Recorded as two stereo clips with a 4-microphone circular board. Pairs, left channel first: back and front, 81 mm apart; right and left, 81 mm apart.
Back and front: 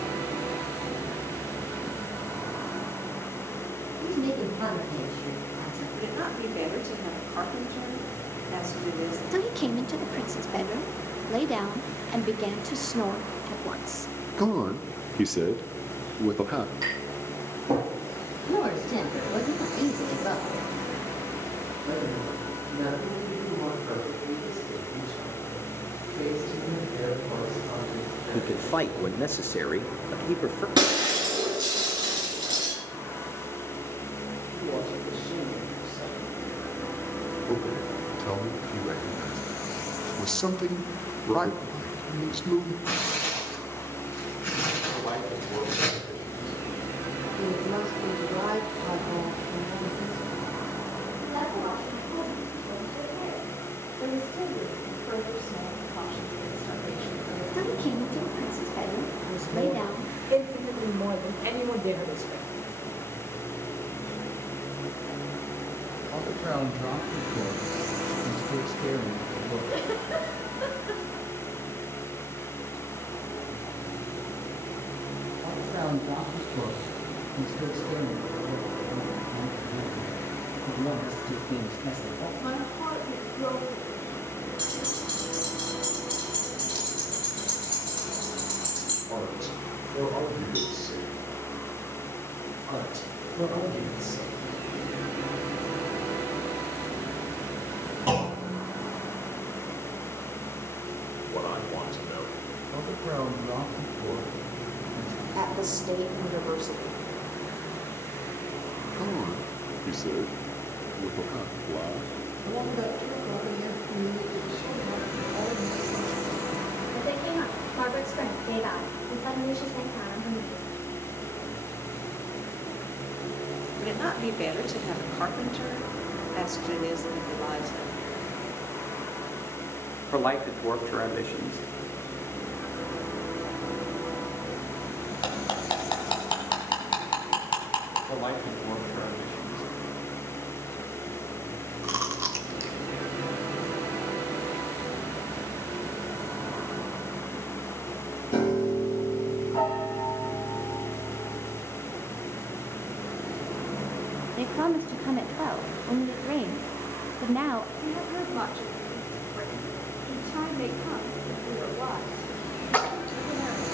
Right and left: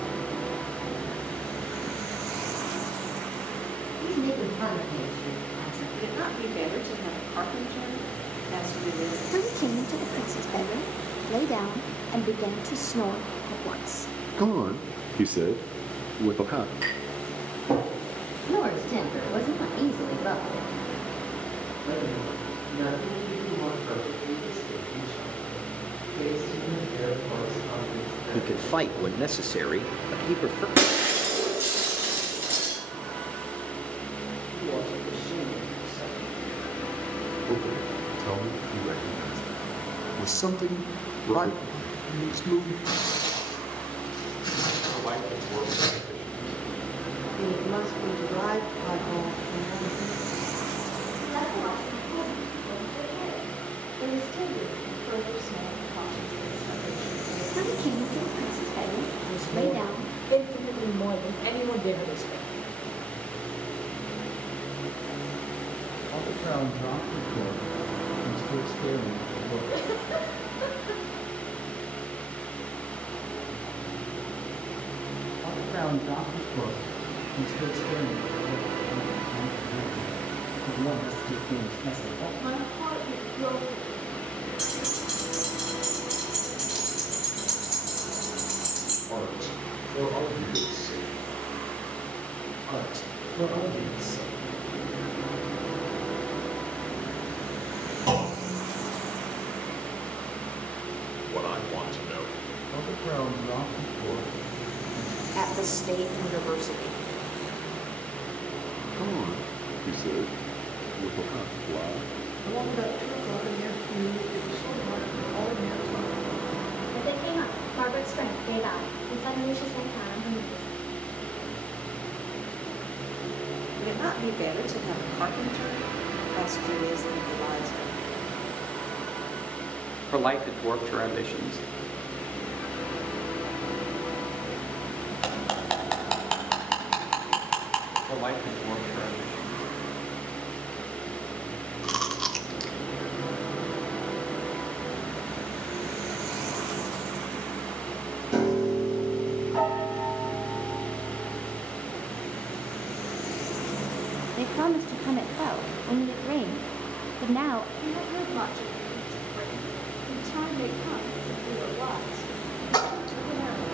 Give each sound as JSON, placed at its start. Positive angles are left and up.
{"t": 4.0, "sound": "a woman speaking", "azimuth_deg": 35, "distance_m": 6.5}
{"t": 6.0, "sound": "a woman speaking", "azimuth_deg": 40, "distance_m": 1.6}
{"t": 9.3, "sound": "a woman speaking", "azimuth_deg": -95, "distance_m": 0.8}
{"t": 14.4, "sound": "a man speaking", "azimuth_deg": 80, "distance_m": 0.7}
{"t": 16.8, "sound": "tapping", "azimuth_deg": 35, "distance_m": 6.0}
{"t": 18.5, "sound": "a woman speaking", "azimuth_deg": -155, "distance_m": 3.0}
{"t": 21.9, "sound": "a woman speaking", "azimuth_deg": 35, "distance_m": 6.5}
{"t": 28.3, "sound": "a man speaking", "azimuth_deg": -155, "distance_m": 0.7}
{"t": 30.8, "sound": "breaking glass", "azimuth_deg": 30, "distance_m": 4.5}
{"t": 34.5, "sound": "a man speaking", "azimuth_deg": 20, "distance_m": 7.0}
{"t": 37.5, "sound": "a man speaking", "azimuth_deg": 110, "distance_m": 1.7}
{"t": 40.2, "sound": "a man speaking", "azimuth_deg": -100, "distance_m": 0.9}
{"t": 42.9, "sound": "tearing paper", "azimuth_deg": -115, "distance_m": 3.5}
{"t": 44.9, "sound": "a man speaking", "azimuth_deg": 160, "distance_m": 5.0}
{"t": 47.3, "sound": "a woman speaking", "azimuth_deg": 5, "distance_m": 1.9}
{"t": 51.2, "sound": "a woman speaking", "azimuth_deg": 10, "distance_m": 5.5}
{"t": 54.0, "sound": "a woman speaking", "azimuth_deg": 110, "distance_m": 3.0}
{"t": 57.5, "sound": "a woman speaking", "azimuth_deg": 140, "distance_m": 1.4}
{"t": 59.2, "sound": "a man speaking", "azimuth_deg": -50, "distance_m": 1.5}
{"t": 66.1, "sound": "a man speaking", "azimuth_deg": -90, "distance_m": 2.0}
{"t": 69.7, "sound": "a giggle", "azimuth_deg": -110, "distance_m": 1.8}
{"t": 75.4, "sound": "a man speaking", "azimuth_deg": 5, "distance_m": 3.0}
{"t": 80.7, "sound": "a man speaking", "azimuth_deg": -165, "distance_m": 3.0}
{"t": 82.4, "sound": "a woman speaking", "azimuth_deg": 130, "distance_m": 4.0}
{"t": 84.6, "sound": "keys jangling", "azimuth_deg": 15, "distance_m": 5.5}
{"t": 89.1, "sound": "a man speaking", "azimuth_deg": 50, "distance_m": 7.5}
{"t": 90.5, "sound": "a cowbell", "azimuth_deg": 65, "distance_m": 4.0}
{"t": 92.7, "sound": "a man speaking", "azimuth_deg": 50, "distance_m": 5.5}
{"t": 98.1, "sound": "a clunk", "azimuth_deg": 65, "distance_m": 5.0}
{"t": 101.3, "sound": "a man speaking", "azimuth_deg": -175, "distance_m": 2.0}
{"t": 102.7, "sound": "a man speaking", "azimuth_deg": -45, "distance_m": 2.0}
{"t": 105.3, "sound": "a woman speaking", "azimuth_deg": -10, "distance_m": 1.7}
{"t": 109.0, "sound": "a man speaking", "azimuth_deg": 80, "distance_m": 0.7}
{"t": 112.5, "sound": "a man speaking", "azimuth_deg": 15, "distance_m": 4.0}
{"t": 116.9, "sound": "a woman speaking", "azimuth_deg": -140, "distance_m": 1.8}
{"t": 123.8, "sound": "a woman speaking", "azimuth_deg": 95, "distance_m": 1.6}
{"t": 130.1, "sound": "a man speaking", "azimuth_deg": -155, "distance_m": 1.2}
{"t": 135.2, "sound": "cutlery clinking", "azimuth_deg": -170, "distance_m": 2.0}
{"t": 138.1, "sound": "a man speaking", "azimuth_deg": -160, "distance_m": 2.5}
{"t": 141.8, "sound": "chewing", "azimuth_deg": -15, "distance_m": 1.1}
{"t": 148.3, "sound": "a piano", "azimuth_deg": 175, "distance_m": 4.5}
{"t": 154.4, "sound": "a woman speaking", "azimuth_deg": 50, "distance_m": 0.7}
{"t": 157.8, "sound": "a woman speaking", "azimuth_deg": 65, "distance_m": 1.6}
{"t": 162.7, "sound": "a splash", "azimuth_deg": -110, "distance_m": 1.4}